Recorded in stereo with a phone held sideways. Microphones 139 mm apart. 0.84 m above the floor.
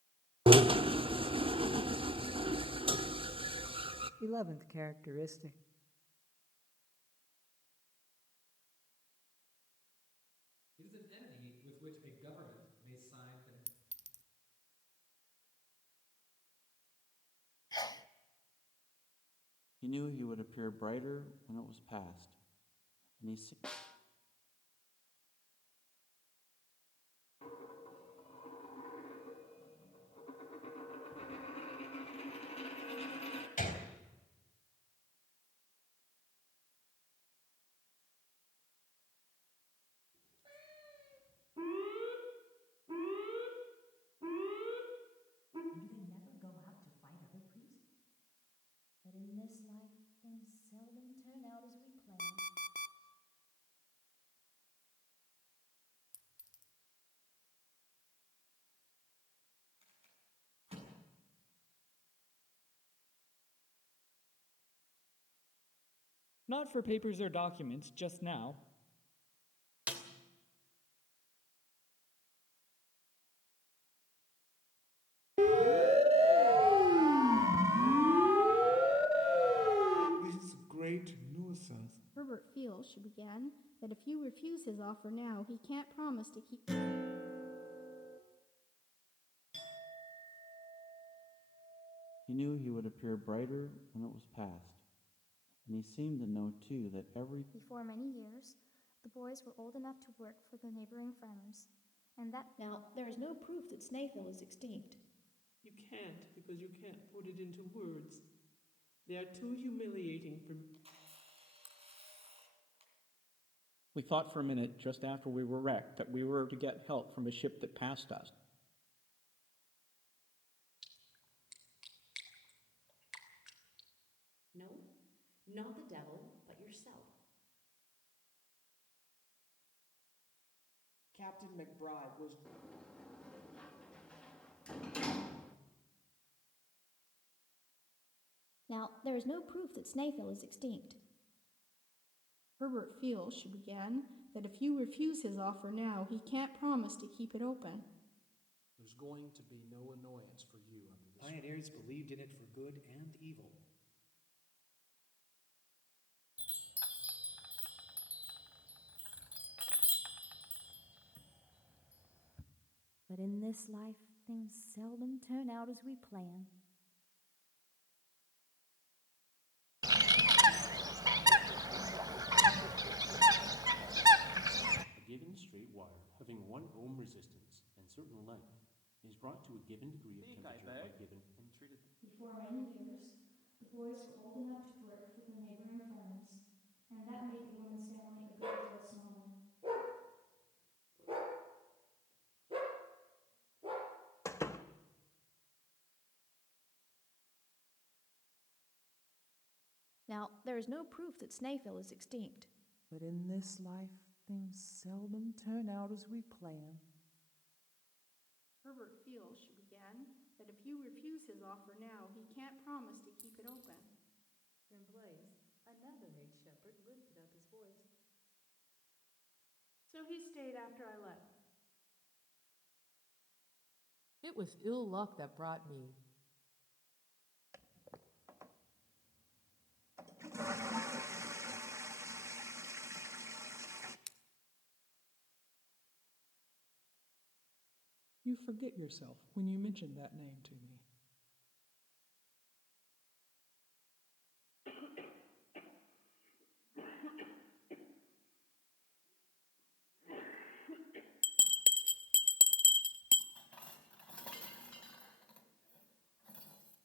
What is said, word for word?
Eleventh characteristic. It is an entity with which a government may sign an He knew he would appear brighter when it was past, and he see- But in this life, things seldom turn out as we plan. Not for papers or documents, just now. Herbert feels, she began, that if you refuse his offer now, he can't promise to keep... He knew he would appear brighter when it was past, and he seemed to know, too, that every... Before many years, the boys were old enough to work for the neighboring farmers, and that... Now, there is no proof that Snaefell is extinct. You can't, because you can't put it into words. They are too humiliating for... We thought for a minute, just after we were wrecked, that we were to get help from a ship that passed us. No, not the devil, but yourself. Captain McBride was... Now, there is no proof that Snaefell is extinct. Herbert feels, she began, that if you refuse his offer now, he can't promise to keep it open. There's going to be no annoyance for you under this. Pioneers believed in it for good and evil. But in this life, things seldom turn out as we plan. Given straight wire having one ohm resistance and certain length is brought to a given degree of temperature by given and treated. Before many years, the boys were old enough to work for the neighboring farms, and that made the woman's family a great deal smaller. Now, there is no proof that Snaefell is extinct. But in this life, things seldom turn out as we plan. Herbert feels, she began, that if you refuse his offer now, he can't promise to keep it open. From Blaze, another maid shepherd lifted up his voice. So he stayed after I left. It was ill luck that brought me. You forget yourself when you mention that name to me.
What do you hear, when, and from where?
0.5 s a drill: 40° right (ahead or behind), 0.7 m
4.2 s a man speaking: 20° right (ahead or behind), 0.6 m
10.8 s a man speaking: 45° right (ahead or behind), 8.5 m
13.7 s a clink: 55° right (ahead or behind), 0.7 m
17.7 s a sneeze: 30° left (ahead or behind), 0.8 m
19.8 s a man speaking: 40° left (ahead or behind), 0.9 m
23.6 s a snare drum: 5° left (ahead or behind), 1.1 m
27.4 s a dropped coin: 45° left (ahead or behind), 2.5 m
33.6 s a gunshot: 70° left (ahead or behind), 3.5 m
40.1 s a cat meowing: 40° right (ahead or behind), 4.5 m
41.6 s an alarm: 40° right (ahead or behind), 5.5 m
45.7 s a man speaking: 20° left (ahead or behind), 5 m
49.0 s a woman speaking: 25° left (ahead or behind), 5.5 m
52.2 s an alarm clock: 75° left (ahead or behind), 0.7 m
56.1 s a clink: 70° left (ahead or behind), 1.3 m
59.8 s a rattle: 45° right (ahead or behind), 7.5 m
66.5 s a man speaking: 55° left (ahead or behind), 0.7 m
69.9 s a snare drum: 10° right (ahead or behind), 3 m
75.4 s a siren: 60° right (ahead or behind), 2.5 m; by 80.1 s centre (ahead or behind), 4.5 m
80.2 s a man speaking: 55° right (ahead or behind), 1.9 m
82.2 s a woman speaking: 35° left (ahead or behind), 0.7 m
86.7 s a guitar: centre (ahead or behind), 3 m
89.5 s a clink: 60° right (ahead or behind), 9 m
92.3 s a man speaking: 45° left (ahead or behind), 0.6 m
97.5 s a woman speaking: 25° left (ahead or behind), 1.1 m
102.6 s a woman speaking: 55° left (ahead or behind), 2 m
105.6 s a woman speaking: 55° left (ahead or behind), 2.5 m
110.7 s a camera shutter: 45° right (ahead or behind), 3.5 m
114.0 s a man speaking: 40° right (ahead or behind), 0.9 m
120.8 s a splash: 5° right (ahead or behind), 3.5 m
124.5 s a woman speaking: 75° right (ahead or behind), 3 m
131.1 s a woman speaking: 70° left (ahead or behind), 2 m
132.4 s a sliding door: 5° left (ahead or behind), 1.6 m
138.7 s a woman speaking: 40° left (ahead or behind), 1.1 m
142.6 s a woman speaking: 40° right (ahead or behind), 1.3 m
148.8 s a man speaking: 35° right (ahead or behind), 1.8 m
151.2 s a man speaking: 60° left (ahead or behind), 2.5 m
156.4 s a chime: 10° right (ahead or behind), 0.9 m
163.1 s a woman speaking: 15° right (ahead or behind), 0.8 m
169.8 s a bird: 25° right (ahead or behind), 0.7 m
175.0 s a man speaking: 45° right (ahead or behind), 1.8 m
180.2 s a man speaking: 30° right (ahead or behind), 1.9 m
182.0 s a woman speaking: 45° right (ahead or behind), 8.5 m
188.4 s a dog barking: 40° right (ahead or behind), 4.5 m
194.2 s a door slam: 20° left (ahead or behind), 1.1 m
200.1 s a woman speaking: 5° left (ahead or behind), 0.8 m
202.9 s a woman speaking: 20° right (ahead or behind), 0.8 m
208.6 s a woman speaking: 10° left (ahead or behind), 2.5 m
213.2 s a clink: 35° right (ahead or behind), 8.5 m
214.7 s a woman speaking: 25° right (ahead or behind), 3 m
219.9 s a woman speaking: 10° left (ahead or behind), 3 m
224.2 s a woman speaking: 30° right (ahead or behind), 0.8 m
227.5 s a toilet flushing: 20° right (ahead or behind), 0.8 m
234.1 s scissors: 5° left (ahead or behind), 0.8 m
238.2 s a woman speaking: 40° right (ahead or behind), 0.9 m
244.7 s a cough: 55° left (ahead or behind), 3 m
251.2 s a bell: 80° left, 0.8 m
253.3 s dishes clattering: 10° left (ahead or behind), 3.5 m